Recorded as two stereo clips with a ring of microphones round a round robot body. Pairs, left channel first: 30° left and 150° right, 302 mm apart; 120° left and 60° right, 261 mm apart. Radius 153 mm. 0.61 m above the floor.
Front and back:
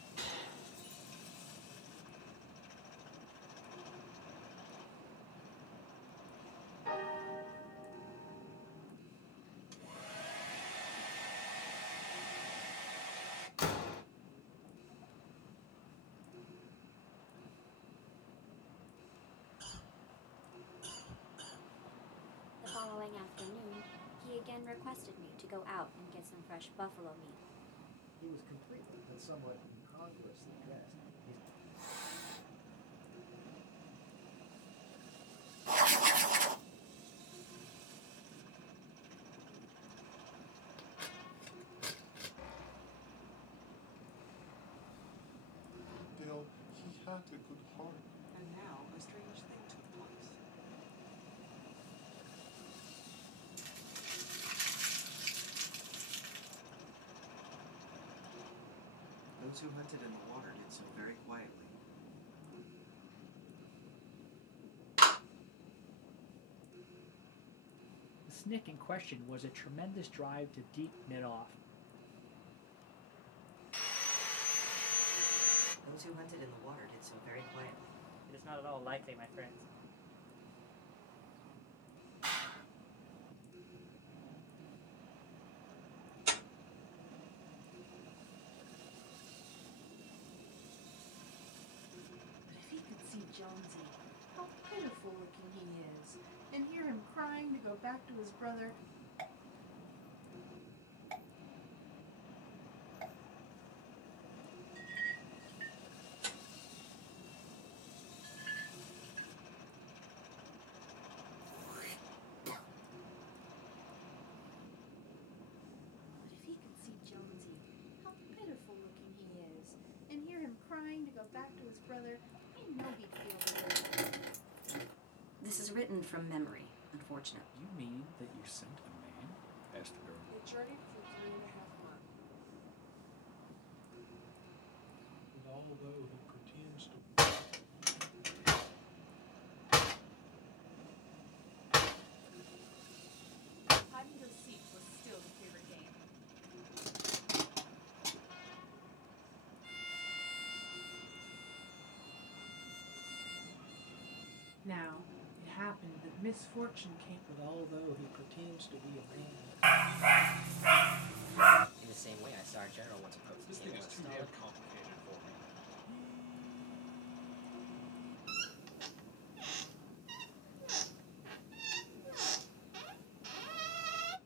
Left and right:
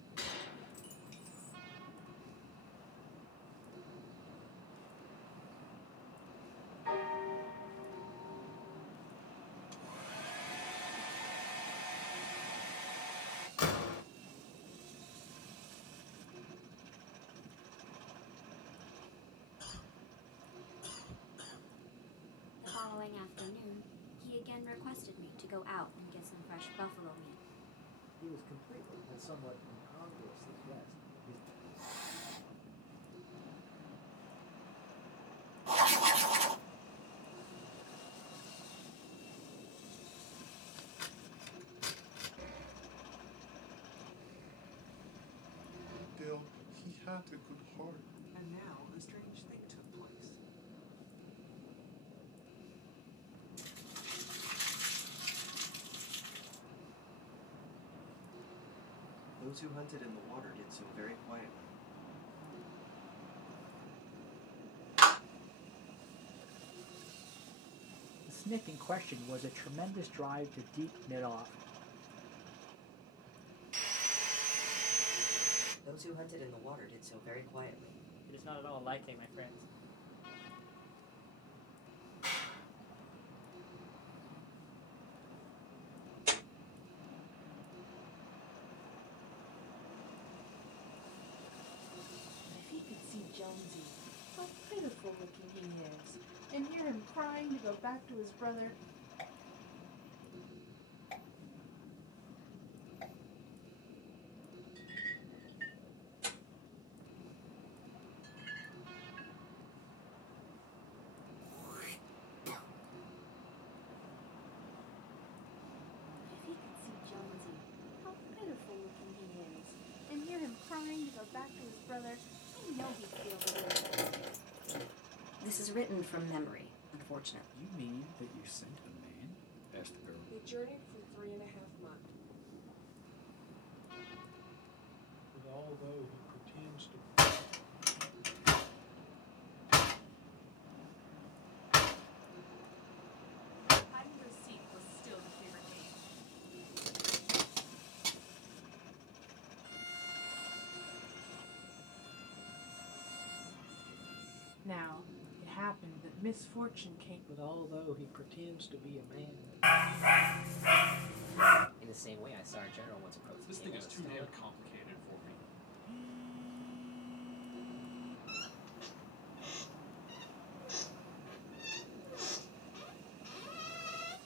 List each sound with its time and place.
0.2 s a gunshot: 150° left, 1.6 m
6.8 s a piano: 115° right, 2.0 m
9.7 s a hair dryer: 110° right, 1.9 m
13.6 s a door slam: 90° left, 1.1 m
19.6 s a cough: 175° left, 1.6 m
22.6 s a woman speaking: 120° left, 1.1 m
28.2 s a man speaking: 160° right, 0.9 m
31.5 s a hiss: 105° right, 1.9 m
35.7 s writing: 110° right, 0.5 m
40.8 s scissors: 115° left, 1.1 m
42.4 s a sliding door: 5° right, 0.7 m
46.2 s a man speaking: 35° right, 0.9 m
48.3 s a woman speaking: 155° right, 1.9 m
53.6 s crumpling: 140° right, 1.4 m
59.4 s a man speaking: 145° right, 1.4 m
65.0 s a clap: 95° right, 1.3 m
68.3 s a man speaking: 10° left, 0.6 m
73.7 s sawing: 50° right, 0.7 m
75.8 s a man speaking: 135° right, 1.7 m
78.3 s a man speaking: 140° left, 0.7 m
82.2 s a gunshot: 170° right, 1.9 m
86.3 s tearing paper: 120° right, 1.6 m
92.5 s a woman speaking: 160° right, 1.4 m
99.2 s a pop: 165° right, 1.5 m
104.8 s a clink: 120° right, 1.8 m
106.2 s tearing paper: 115° right, 1.9 m
108.2 s a clink: 115° right, 1.6 m
111.4 s throat clearing: 110° right, 1.3 m
116.2 s a woman speaking: 45° left, 0.9 m
122.8 s dripping: 160° right, 1.9 m
125.4 s a woman speaking: 170° left, 1.0 m
127.5 s a man speaking: 120° left, 0.9 m
130.3 s a woman speaking: 165° right, 1.8 m
135.3 s a man speaking: 125° right, 1.9 m
137.2 s a door slam: 120° left, 1.3 m
143.9 s a woman speaking: 130° left, 1.5 m
146.8 s tape being pulled: 70° right, 0.8 m
149.6 s a violin: 110° right, 1.4 m
154.6 s a woman speaking: 130° right, 0.9 m
157.3 s a man speaking: 145° right, 0.8 m
159.6 s a dog barking: 170° left, 0.5 m
161.8 s a man speaking: 165° right, 0.9 m
163.5 s a man speaking: 125° left, 1.5 m
165.8 s a phone buzzing: 5° left, 0.7 m
168.3 s a squeak: 155° right, 0.5 m